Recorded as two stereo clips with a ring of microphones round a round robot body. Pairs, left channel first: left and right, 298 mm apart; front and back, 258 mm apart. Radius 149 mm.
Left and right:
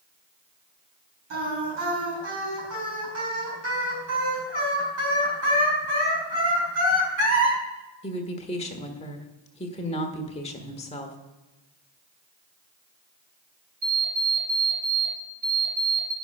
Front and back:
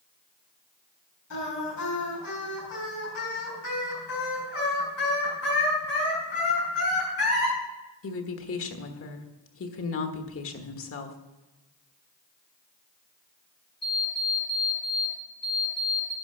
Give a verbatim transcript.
He would be patient with her. He could not be patient himself.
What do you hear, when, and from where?
1.3 s singing: 45° right, 5.5 m
8.0 s a woman speaking: 25° left, 1.4 m
13.8 s an alarm clock: 35° right, 5.5 m